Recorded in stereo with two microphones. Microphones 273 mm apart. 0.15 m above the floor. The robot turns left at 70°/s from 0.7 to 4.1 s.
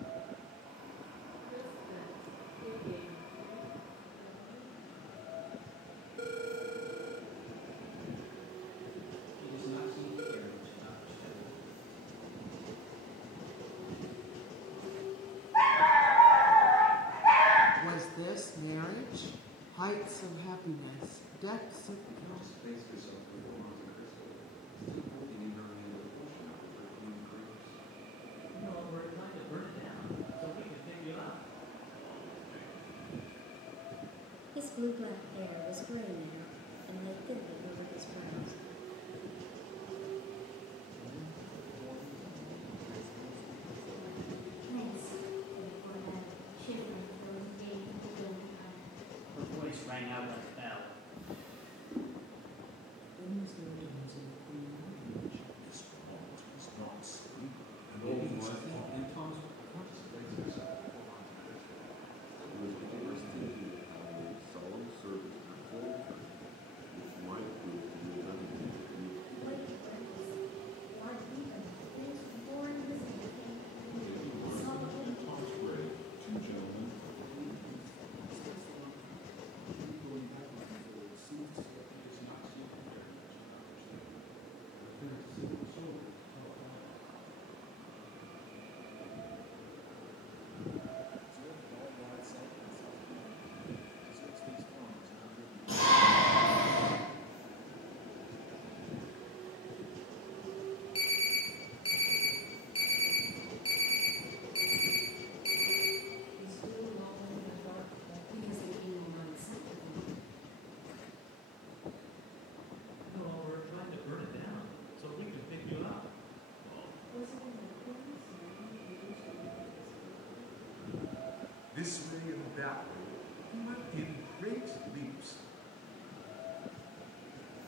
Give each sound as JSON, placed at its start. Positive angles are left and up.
{"t": 1.5, "sound": "a woman speaking", "side_deg": -45, "distance_m": 3.0}
{"t": 6.2, "sound": "a phone ringing", "side_deg": -40, "distance_m": 0.8}
{"t": 9.4, "sound": "a man speaking", "side_deg": 55, "distance_m": 3.5}
{"t": 15.5, "sound": "a dog barking", "side_deg": 10, "distance_m": 3.5}
{"t": 17.8, "sound": "a woman speaking", "side_deg": 15, "distance_m": 1.1}
{"t": 22.1, "sound": "a man speaking", "side_deg": 50, "distance_m": 5.5}
{"t": 28.5, "sound": "a man speaking", "side_deg": 25, "distance_m": 4.0}
{"t": 34.5, "sound": "a woman speaking", "side_deg": -20, "distance_m": 1.9}
{"t": 40.9, "sound": "a man speaking", "side_deg": -10, "distance_m": 2.0}
{"t": 44.7, "sound": "a woman speaking", "side_deg": 60, "distance_m": 5.5}
{"t": 49.4, "sound": "a man speaking", "side_deg": -5, "distance_m": 3.5}
{"t": 51.2, "sound": "a drawer", "side_deg": -5, "distance_m": 3.0}
{"t": 53.2, "sound": "a woman speaking", "side_deg": -10, "distance_m": 3.5}
{"t": 55.6, "sound": "a man speaking", "side_deg": 50, "distance_m": 3.0}
{"t": 58.0, "sound": "a man speaking", "side_deg": 25, "distance_m": 1.8}
{"t": 59.6, "sound": "a man speaking", "side_deg": -5, "distance_m": 5.0}
{"t": 62.5, "sound": "a man speaking", "side_deg": -20, "distance_m": 1.8}
{"t": 69.3, "sound": "a woman speaking", "side_deg": 25, "distance_m": 5.0}
{"t": 74.0, "sound": "a man speaking", "side_deg": 55, "distance_m": 4.0}
{"t": 77.2, "sound": "a man speaking", "side_deg": -30, "distance_m": 1.7}
{"t": 81.9, "sound": "a man speaking", "side_deg": 70, "distance_m": 4.0}
{"t": 84.8, "sound": "a man speaking", "side_deg": 40, "distance_m": 3.5}
{"t": 91.3, "sound": "a man speaking", "side_deg": 0, "distance_m": 2.5}
{"t": 95.7, "sound": "a shout", "side_deg": 50, "distance_m": 3.5}
{"t": 101.0, "sound": "an alarm", "side_deg": 65, "distance_m": 4.0}
{"t": 106.4, "sound": "a woman speaking", "side_deg": 30, "distance_m": 4.5}
{"t": 108.3, "sound": "a woman speaking", "side_deg": 75, "distance_m": 5.5}
{"t": 113.1, "sound": "a man speaking", "side_deg": 60, "distance_m": 3.0}
{"t": 117.1, "sound": "a woman speaking", "side_deg": -10, "distance_m": 6.0}
{"t": 121.7, "sound": "a man speaking", "side_deg": -45, "distance_m": 1.8}